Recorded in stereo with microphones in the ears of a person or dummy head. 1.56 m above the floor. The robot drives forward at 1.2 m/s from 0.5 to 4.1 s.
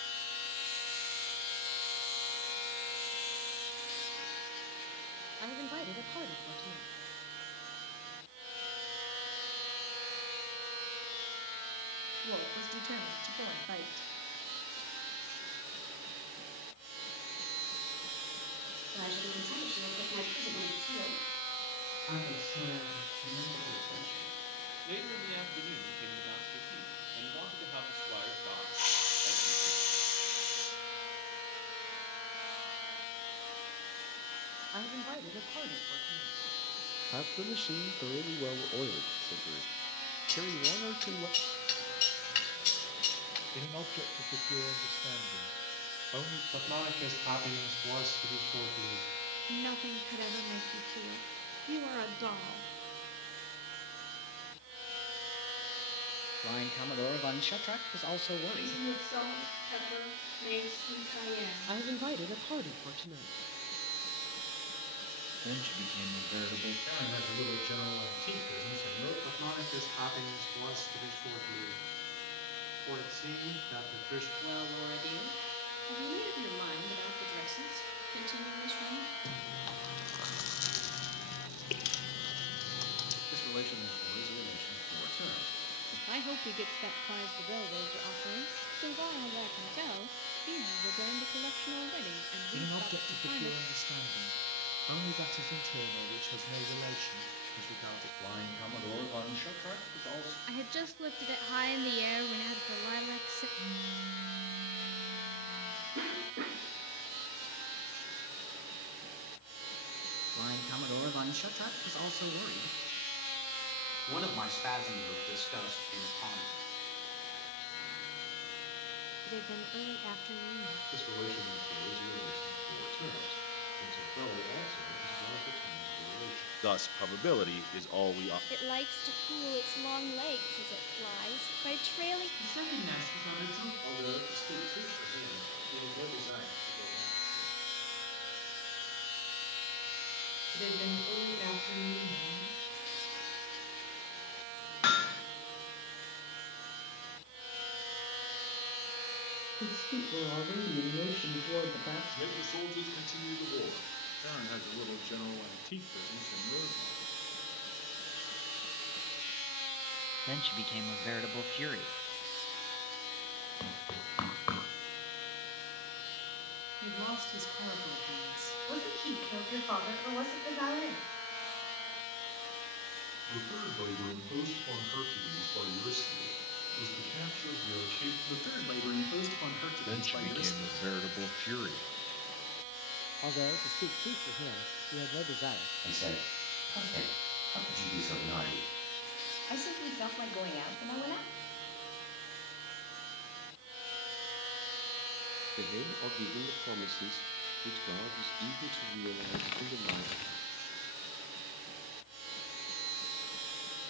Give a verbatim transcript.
I have invited a party for tonight. Wolf was determined to go and fight it. Casualty containment field appears physically sealed. Unexplained mental pressure. Later in the afternoon came the Master Thief and wanted to have the Squire die, as you see. I have invited a party for tonight. Have the machine thoroughly well oiled, Sigurd. Carry one or two weapons. In an object of the pure understanding, only... But Monica's happiness was to be short-lived. Nothing could ever make you feel. You are a doll. Blind Commodore von Shatrak was also worried. Season with salt, pepper, mace, and cayenne. I have invited a party for tonight. Then she became a veritable... Karen has a little general antique business and wrote... But Monica's happiness was to be short-lived. For it seemed that Patricia... Well, Laura dear, have you made up your mind about the dresses? Continue, Miss Rennie? This relation, therefore, is a relation for term. I hope he gets that prize the railroads are offering. So far as I can tell, he has a dandy collection already, and we've got to find it. In an object of the pure understanding, only that is internal which has no relation is regarded. Blind Commodore von Shatrak was also... I had just lifted it high in the air when out of the lilac... Blind Commodore von Shatrak was also worried. One of my spasms of disgust came upon me. It had been early afternoon now. This relation, therefore, is a relation for terms, since a bow also is one of the terms of the relation. Thus, probability is all we ought... It likes to cool its long legs as it flies by trailing... The second nest was on a droop. Although, to speak truth for him, he had no desire to go back to it. It had been early afternoon then. His feet were already in motion toward the basket. Make the soldiers continue the war. Karen has a little general antique business in Rosemont. Then she became a veritable fury. He had lost his cargo beans. Was it he killed your father, or was it the valet? The third labor imposed upon Hercules by Eurystheus was the capture of the Arcadian... The third labor imposed upon Hercules by Eurystheus... Then she became a veritable fury. Although, to speak truth for him, he had no desire. I said, Pumpkin, how could you be so naughty? I simply felt like going out, and I went out. To him are given the promises which God was eager to realize in the life...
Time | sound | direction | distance
5.4 | a woman speaking | 25° right (ahead or behind) | 1.3 m
12.2 | a woman speaking | 70° right (ahead or behind) | 2.5 m
18.9 | a woman speaking | 30° right (ahead or behind) | 6.5 m
22.1 | a woman speaking | 45° right (ahead or behind) | 7 m
24.9 | a man speaking | 50° right (ahead or behind) | 4.5 m
28.7 | a hiss | 45° left (ahead or behind) | 2.5 m
34.7 | a woman speaking | 20° right (ahead or behind) | 2 m
37.1 | a man speaking | centre (ahead or behind) | 1.1 m
40.3 | scissors | 45° left (ahead or behind) | 6 m
43.5 | a man speaking | 15° right (ahead or behind) | 2 m
46.5 | a man speaking | 50° right (ahead or behind) | 4.5 m
49.5 | a woman speaking | 65° right (ahead or behind) | 1.2 m
56.4 | a man speaking | 30° left (ahead or behind) | 1.3 m
58.5 | a woman speaking | 45° left (ahead or behind) | 6 m
61.7 | a woman speaking | 35° right (ahead or behind) | 1.1 m
65.4 | a man speaking | 45° right (ahead or behind) | 2 m
66.9 | a man speaking | 70° left (ahead or behind) | 6 m
69.2 | a man speaking | 85° right | 5 m
74.4 | a woman speaking | 60° right (ahead or behind) | 3 m
79.2 | chewing | 75° left (ahead or behind) | 1.3 m
83.3 | a man speaking | 85° left | 3 m
86.1 | a woman speaking | 45° right (ahead or behind) | 0.8 m
92.5 | a man speaking | 85° right | 1.5 m
98.2 | a man speaking | 10° left (ahead or behind) | 4 m
100.5 | a woman speaking | 60° right (ahead or behind) | 0.6 m
103.6 | a pop | 45° right (ahead or behind) | 5.5 m
106.0 | a cough | 60° right (ahead or behind) | 2 m
110.3 | a man speaking | 85° right | 1.1 m
114.1 | a man speaking | centre (ahead or behind) | 5.5 m
119.3 | a woman speaking | 65° left (ahead or behind) | 1.2 m
120.9 | a man speaking | 55° left (ahead or behind) | 4.5 m
126.6 | a man speaking | 65° left (ahead or behind) | 0.7 m
128.5 | a woman speaking | 30° left (ahead or behind) | 0.9 m
132.4 | a woman speaking | 70° right (ahead or behind) | 4 m
133.8 | a man speaking | 80° right | 4.5 m
140.5 | a woman speaking | 40° left (ahead or behind) | 6 m
144.8 | hammering | 55° left (ahead or behind) | 1.7 m
149.6 | a woman speaking | 15° left (ahead or behind) | 3 m
152.1 | a man speaking | 70° left (ahead or behind) | 6 m
154.2 | a man speaking | 75° left (ahead or behind) | 2.5 m
160.3 | a man speaking | centre (ahead or behind) | 0.9 m
163.6 | knocking | 20° left (ahead or behind) | 4 m
166.8 | a woman speaking | 85° right | 3.5 m
168.7 | a woman speaking | centre (ahead or behind) | 8 m
173.3 | a man speaking | 40° right (ahead or behind) | 8.5 m
178.3 | a man speaking | 85° left | 3.5 m
179.8 | a man speaking | 5° right (ahead or behind) | 1.3 m
183.2 | a man speaking | 55° left (ahead or behind) | 0.7 m
185.8 | a man speaking | 20° right (ahead or behind) | 9 m
189.5 | a woman speaking | 40° left (ahead or behind) | 3.5 m
195.6 | a man speaking | 65° right (ahead or behind) | 1.7 m
199.1 | crumpling | 25° left (ahead or behind) | 0.8 m